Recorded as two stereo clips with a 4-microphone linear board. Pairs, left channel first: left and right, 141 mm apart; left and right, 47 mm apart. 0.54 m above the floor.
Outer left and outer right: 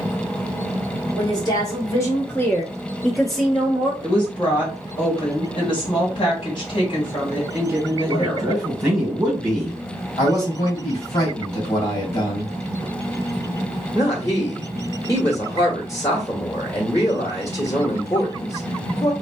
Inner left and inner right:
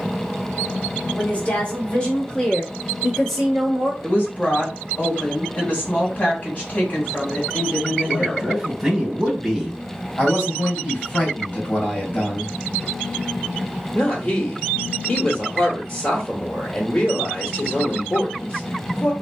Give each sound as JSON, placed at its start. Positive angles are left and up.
{"t": 1.2, "sound": "a woman speaking", "side_deg": 30, "distance_m": 1.5}
{"t": 4.0, "sound": "a woman speaking", "side_deg": 40, "distance_m": 1.8}
{"t": 8.1, "sound": "a man speaking", "side_deg": 0, "distance_m": 1.7}
{"t": 10.2, "sound": "a man speaking", "side_deg": 30, "distance_m": 2.5}
{"t": 13.9, "sound": "a woman speaking", "side_deg": 20, "distance_m": 1.0}